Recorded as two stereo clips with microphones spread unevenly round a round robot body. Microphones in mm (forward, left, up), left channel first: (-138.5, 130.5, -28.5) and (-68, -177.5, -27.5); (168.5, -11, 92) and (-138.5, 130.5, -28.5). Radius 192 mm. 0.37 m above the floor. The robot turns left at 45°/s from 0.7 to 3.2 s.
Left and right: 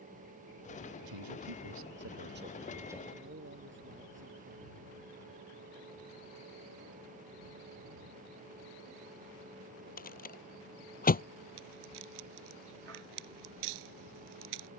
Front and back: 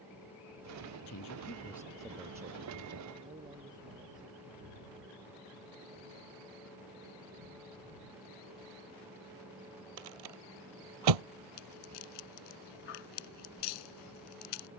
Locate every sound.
1.1 s a man speaking: 75° right; by 3.0 s 165° right
3.1 s a man speaking: 125° right; by 4.9 s 130° right
10.0 s a rattle: 165° left
11.6 s a rattle: 55° right